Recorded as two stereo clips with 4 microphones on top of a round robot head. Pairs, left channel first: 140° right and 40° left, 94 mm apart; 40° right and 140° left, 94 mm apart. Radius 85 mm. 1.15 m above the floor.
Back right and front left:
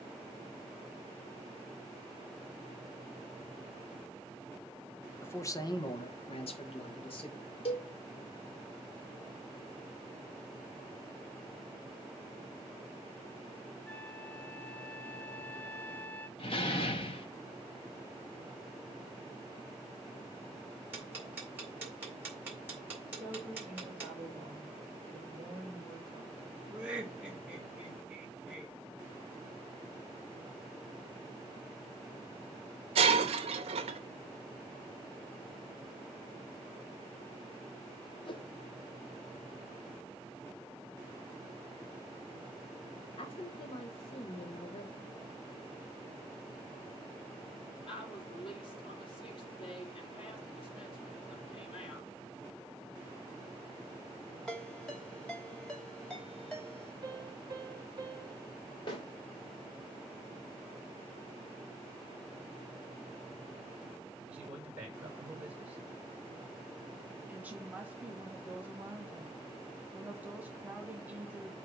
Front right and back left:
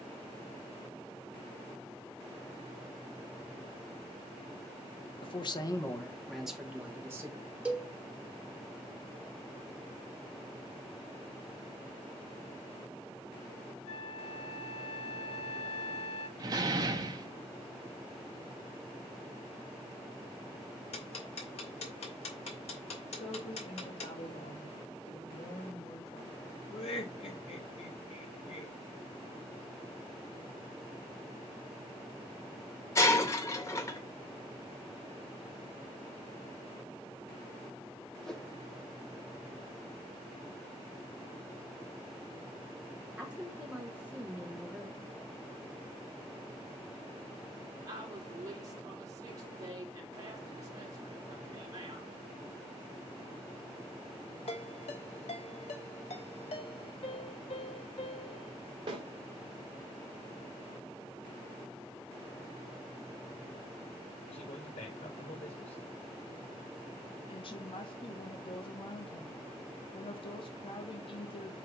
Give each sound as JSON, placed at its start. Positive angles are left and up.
{"t": 5.2, "sound": "a man speaking", "azimuth_deg": -70, "distance_m": 1.3}
{"t": 7.7, "sound": "a cowbell", "azimuth_deg": -145, "distance_m": 2.0}
{"t": 13.9, "sound": "a flute", "azimuth_deg": -65, "distance_m": 0.7}
{"t": 16.4, "sound": "a door slam", "azimuth_deg": -170, "distance_m": 1.0}
{"t": 20.9, "sound": "ticking", "azimuth_deg": -30, "distance_m": 3.5}
{"t": 23.1, "sound": "a woman speaking", "azimuth_deg": -35, "distance_m": 2.5}
{"t": 26.7, "sound": "laughter", "azimuth_deg": -35, "distance_m": 2.0}
{"t": 33.0, "sound": "breaking glass", "azimuth_deg": 20, "distance_m": 0.9}
{"t": 38.2, "sound": "a whoosh", "azimuth_deg": -125, "distance_m": 1.0}
{"t": 43.2, "sound": "a woman speaking", "azimuth_deg": -145, "distance_m": 1.2}
{"t": 47.9, "sound": "a woman speaking", "azimuth_deg": -170, "distance_m": 3.0}
{"t": 54.5, "sound": "a ringtone", "azimuth_deg": -55, "distance_m": 2.0}
{"t": 57.0, "sound": "a piano", "azimuth_deg": -5, "distance_m": 1.7}
{"t": 58.9, "sound": "a snare drum", "azimuth_deg": 180, "distance_m": 2.5}
{"t": 64.3, "sound": "a man speaking", "azimuth_deg": -30, "distance_m": 4.5}
{"t": 67.3, "sound": "a woman speaking", "azimuth_deg": -30, "distance_m": 0.9}